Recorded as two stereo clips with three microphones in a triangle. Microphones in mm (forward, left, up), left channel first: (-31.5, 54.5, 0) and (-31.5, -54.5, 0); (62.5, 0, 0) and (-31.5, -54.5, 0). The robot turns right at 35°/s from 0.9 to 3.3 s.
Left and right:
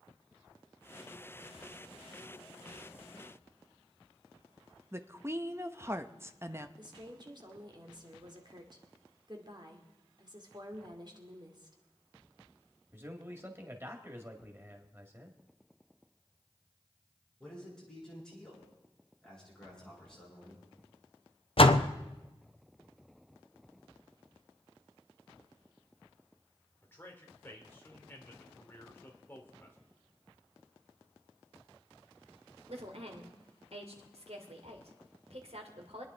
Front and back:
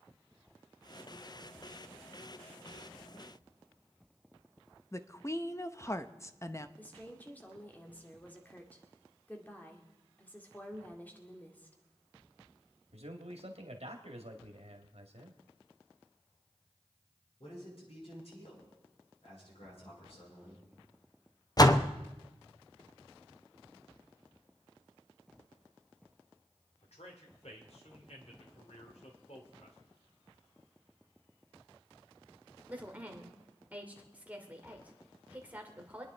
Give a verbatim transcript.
The Queen of Hearts announced. The stranger's only answer was a curt goodbye as his form vanished in the mist. Presumably something a doctor is likely to have, I said. What is it to be genteel? Asked a grasshopper suddenly. A tragic fate soon ended the careers of both men. Little Anne, aged scarcely eight, peeks out of the polished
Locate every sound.
4.9 s a woman speaking: 30° right, 0.8 m
6.8 s a woman speaking: 45° right, 2 m
12.9 s a man speaking: 155° right, 2 m
17.4 s a man speaking: 10° left, 10 m
21.6 s a door slam: 75° left, 0.7 m
26.8 s a man speaking: 20° left, 2.5 m
32.7 s a woman speaking: 75° right, 2.5 m